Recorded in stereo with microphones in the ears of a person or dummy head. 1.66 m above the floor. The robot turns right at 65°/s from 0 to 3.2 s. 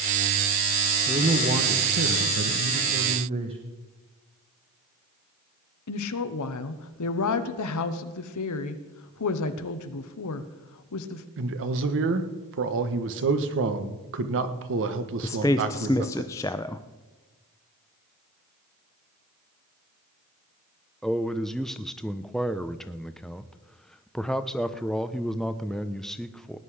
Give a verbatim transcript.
Learn the why of caring for the Eden organization. In a short while, they arrived at the house of the fairy, who, as I told you before, was the. And Elzevir, for all he was so strong, could not pull a helpless The space dismissed its shadow. Oh, it is useless to inquire, returned the Count. Perhaps, after all, he was not the man you seek for.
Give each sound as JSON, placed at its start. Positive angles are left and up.
{"t": 1.1, "sound": "a man speaking", "azimuth_deg": -170, "distance_m": 1.3}
{"t": 5.9, "sound": "a woman speaking", "side_deg": 85, "distance_m": 1.2}
{"t": 11.4, "sound": "a man speaking", "side_deg": -65, "distance_m": 1.3}
{"t": 15.2, "sound": "a man speaking", "side_deg": 15, "distance_m": 0.6}
{"t": 21.0, "sound": "a man speaking", "side_deg": 5, "distance_m": 0.6}